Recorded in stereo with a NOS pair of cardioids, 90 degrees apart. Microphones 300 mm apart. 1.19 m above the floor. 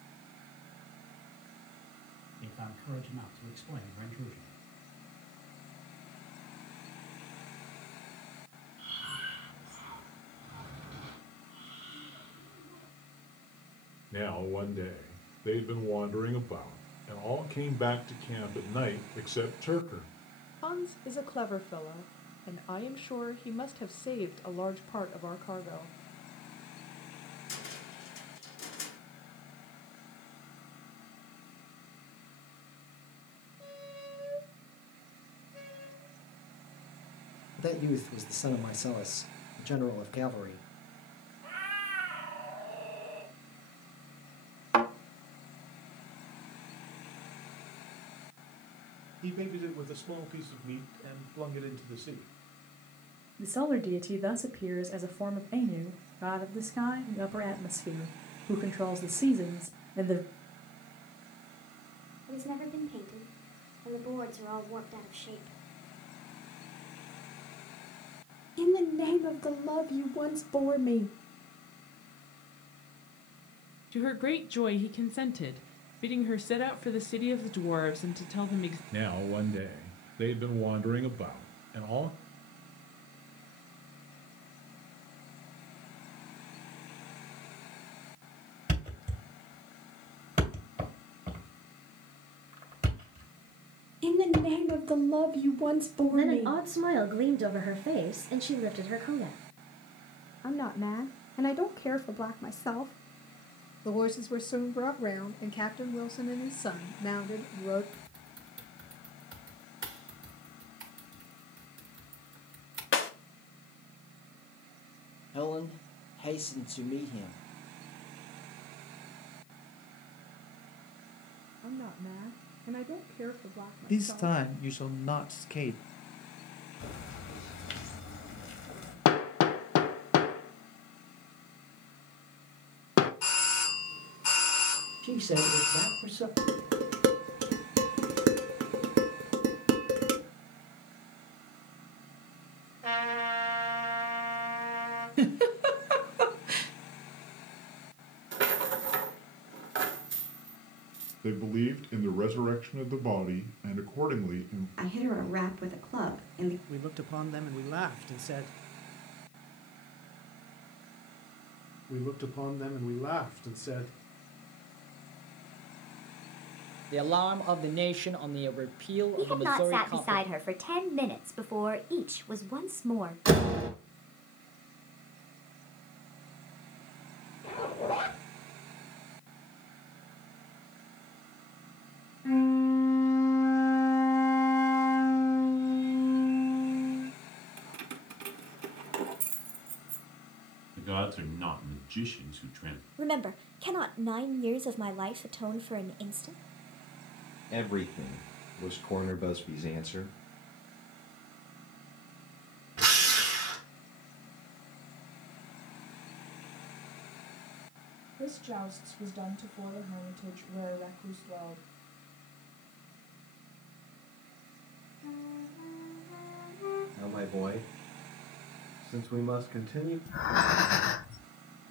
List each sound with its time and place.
2.4 s a man speaking: 20° right, 2 m
8.8 s breathing: 20° right, 2.0 m
14.1 s a man speaking: 10° left, 1.2 m
20.6 s a woman speaking: 15° left, 0.6 m
27.5 s a cupboard door: 45° left, 1.1 m
33.6 s a squeak: straight ahead, 0.8 m
37.6 s a man speaking: 60° left, 1.0 m
41.4 s a cat meowing: 70° right, 1.3 m
44.7 s a thud: 65° right, 1.6 m
49.2 s a man speaking: 60° right, 1.1 m
53.4 s a woman speaking: 10° right, 1.1 m
62.3 s a woman speaking: 25° right, 1.7 m
68.6 s a woman speaking: 15° left, 0.7 m
73.9 s a woman speaking: 40° left, 0.5 m
78.9 s a man speaking: 35° right, 0.7 m
88.7 s a thud: 25° right, 2 m
94.0 s a woman speaking: 20° right, 1.4 m
96.1 s a woman speaking: 45° right, 0.7 m
100.4 s a woman speaking: 10° left, 0.7 m
103.8 s a woman speaking: 15° left, 0.9 m
107.9 s typing on a keyboard: 45° right, 1.7 m
112.9 s breaking glass: 45° left, 1.0 m
115.3 s a man speaking: 20° left, 0.9 m
121.6 s a woman speaking: 30° right, 0.7 m
123.9 s a man speaking: 25° left, 0.7 m
126.8 s a bird: 45° left, 1.4 m
129.1 s hammering: 55° left, 0.6 m
133.2 s a doorbell: 65° left, 1.4 m
135.0 s a man speaking: 65° right, 1.4 m
136.4 s dishes clattering: 55° right, 0.8 m
142.8 s a trumpet: 20° right, 1.9 m
145.2 s a giggle: 30° right, 0.9 m
148.3 s a rattle: 40° right, 0.6 m
151.2 s a man speaking: 25° right, 1.0 m
154.8 s a woman speaking: 35° right, 1.7 m
156.7 s a man speaking: 60° right, 0.5 m
161.9 s a man speaking: 10° left, 1.1 m
166.9 s a man speaking: 45° right, 0.6 m
169.2 s a woman speaking: 5° right, 0.7 m
173.2 s a door slam: 40° right, 1.8 m
177.4 s a zipper: 20° left, 1.2 m
182.2 s a flute: 10° left, 0.9 m
187.6 s keys jangling: 70° right, 0.7 m
190.8 s a man speaking: 25° right, 2 m
193.0 s a woman speaking: 20° right, 0.6 m
197.5 s a man speaking: 20° left, 0.8 m
202.8 s a drill: 50° right, 1.5 m
208.2 s a woman speaking: 25° right, 2 m
215.0 s a flute: 40° left, 0.8 m
217.0 s a man speaking: 55° right, 1.2 m
220.1 s breathing: 45° left, 0.5 m